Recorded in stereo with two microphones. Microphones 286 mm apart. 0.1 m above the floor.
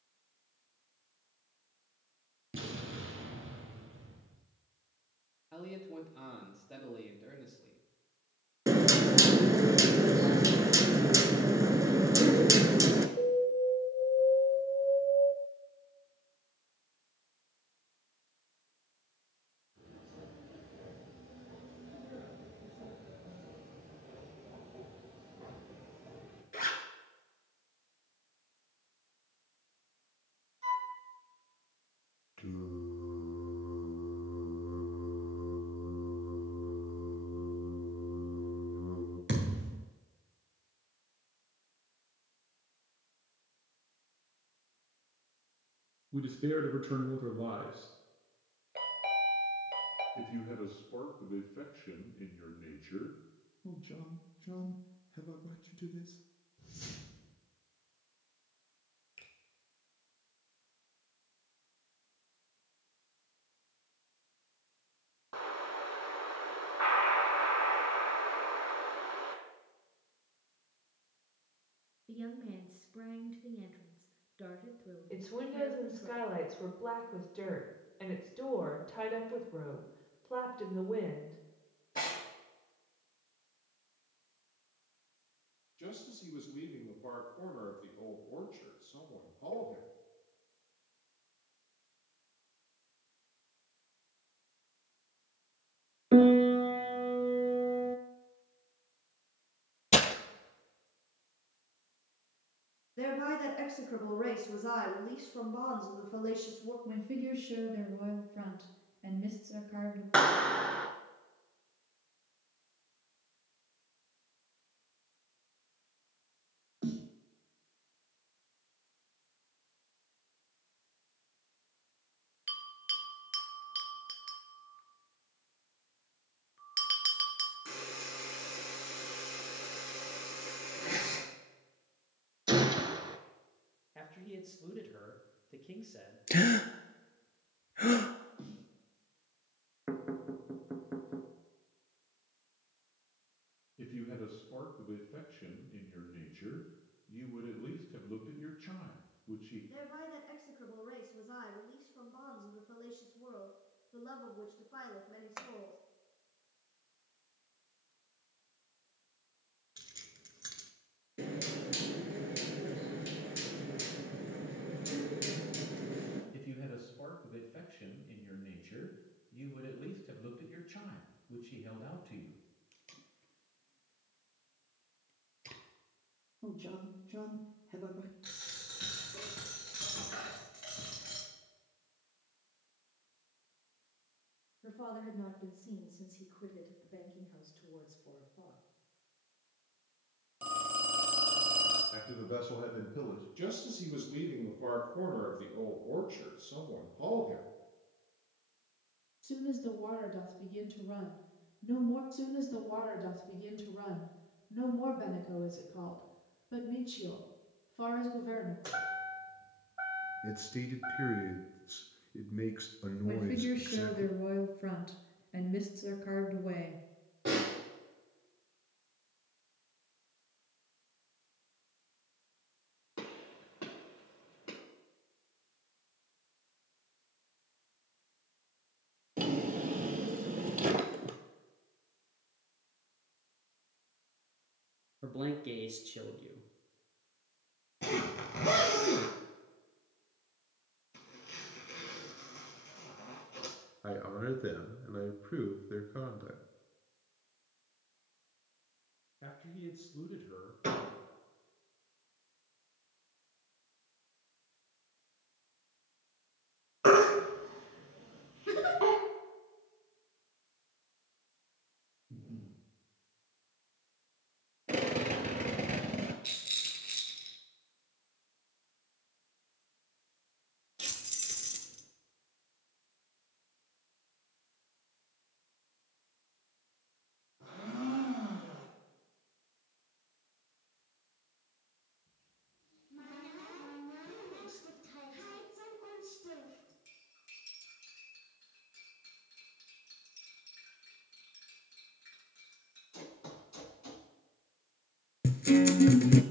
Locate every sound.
2.5 s an explosion: 50° right (ahead or behind), 1.7 m
5.5 s a man speaking: centre (ahead or behind), 3 m
8.7 s knocking: 10° right (ahead or behind), 0.7 m
13.2 s an alarm: 30° left (ahead or behind), 1.2 m
19.8 s footsteps: 60° right (ahead or behind), 5 m; by 26.4 s 5° right (ahead or behind), 3.5 m
26.5 s a zipper: 30° left (ahead or behind), 1.4 m
30.6 s a flute: 25° right (ahead or behind), 1.6 m
32.4 s singing: 80° left, 1.6 m
39.3 s a thud: 45° right (ahead or behind), 3 m
46.1 s a man speaking: 20° right (ahead or behind), 1.4 m
48.8 s a chime: 35° right (ahead or behind), 1.8 m
50.1 s a man speaking: 55° left (ahead or behind), 4 m
53.6 s a man speaking: 20° left (ahead or behind), 1.2 m
56.6 s a whoosh: 65° left (ahead or behind), 5.5 m
59.2 s a finger snap: 20° left (ahead or behind), 1.6 m
65.3 s an explosion: 75° right (ahead or behind), 1.4 m
72.1 s a woman speaking: 5° right (ahead or behind), 1.8 m
75.1 s a woman speaking: 5° left (ahead or behind), 3.5 m
82.0 s tearing paper: 30° left (ahead or behind), 3.5 m
85.8 s a man speaking: 55° left (ahead or behind), 4 m
89.5 s a cowbell: 50° right (ahead or behind), 1.3 m
96.1 s a piano: 25° right (ahead or behind), 0.7 m
99.9 s breaking glass: 25° left (ahead or behind), 0.6 m
103.0 s a woman speaking: 45° left (ahead or behind), 4 m
106.8 s a woman speaking: 40° right (ahead or behind), 3 m
110.1 s a clap: 5° left (ahead or behind), 1.5 m
116.8 s a snare drum: 45° right (ahead or behind), 0.8 m
122.5 s a bell: 45° left (ahead or behind), 1.2 m
127.7 s a buzzer: 70° left (ahead or behind), 4 m
132.5 s a gunshot: 15° right (ahead or behind), 0.8 m
133.9 s a man speaking: centre (ahead or behind), 2.5 m
136.3 s a gasp: 35° left (ahead or behind), 0.6 m
138.4 s a snare drum: 5° right (ahead or behind), 2.5 m
139.9 s knocking: 10° right (ahead or behind), 1.4 m
143.8 s a man speaking: 25° left (ahead or behind), 2.5 m
149.7 s a woman speaking: 15° left (ahead or behind), 1.7 m
155.4 s tapping: 5° right (ahead or behind), 0.9 m
159.8 s keys jangling: 15° right (ahead or behind), 0.9 m
161.2 s knocking: 45° right (ahead or behind), 1.7 m
166.3 s a man speaking: 40° left (ahead or behind), 5 m
172.7 s tape being pulled: 30° right (ahead or behind), 1.5 m
176.4 s a man speaking: 10° right (ahead or behind), 2.5 m
178.2 s a dropped coin: 85° right, 5 m
184.6 s a woman speaking: 50° left (ahead or behind), 4.5 m
190.4 s a phone ringing: 5° right (ahead or behind), 1.6 m
191.9 s a man speaking: 35° left (ahead or behind), 3 m
193.4 s a man speaking: 55° right (ahead or behind), 2.5 m
199.2 s a woman speaking: 50° left (ahead or behind), 3.5 m
202.1 s a woman speaking: 70° left (ahead or behind), 5 m
208.6 s a chime: 15° right (ahead or behind), 3 m
210.2 s a man speaking: 10° left (ahead or behind), 1.1 m
213.0 s a woman speaking: 35° left (ahead or behind), 1.5 m
217.2 s a snare drum: 45° right (ahead or behind), 4.5 m
223.0 s a gunshot: 80° left, 5 m
229.2 s a drawer: 30° right (ahead or behind), 0.9 m
235.0 s a man speaking: 25° right (ahead or behind), 1.4 m
237.8 s a zipper: 40° left (ahead or behind), 1.6 m
243.8 s a man speaking: 5° right (ahead or behind), 1.2 m
249.2 s a man speaking: 25° left (ahead or behind), 1.4 m
250.6 s a door slam: 30° right (ahead or behind), 1.4 m
256.8 s a baby crying: 60° right (ahead or behind), 1.6 m
258.5 s a giggle: 70° left (ahead or behind), 3 m
262.1 s breathing: 25° right (ahead or behind), 1.9 m
264.7 s a rattle: 30° right (ahead or behind), 1.0 m
266.2 s a rattle: 35° left (ahead or behind), 1.2 m
270.8 s keys jangling: 25° right (ahead or behind), 0.9 m
277.4 s a blender: 70° right (ahead or behind), 4.5 m
282.1 s a cupboard door: 70° left (ahead or behind), 3.5 m
286.9 s cutlery clinking: 40° left (ahead or behind), 4.5 m
292.9 s running footsteps: 80° left, 4.5 m; by 294.1 s 85° left, 3.5 m
295.2 s a guitar: 35° left (ahead or behind), 0.6 m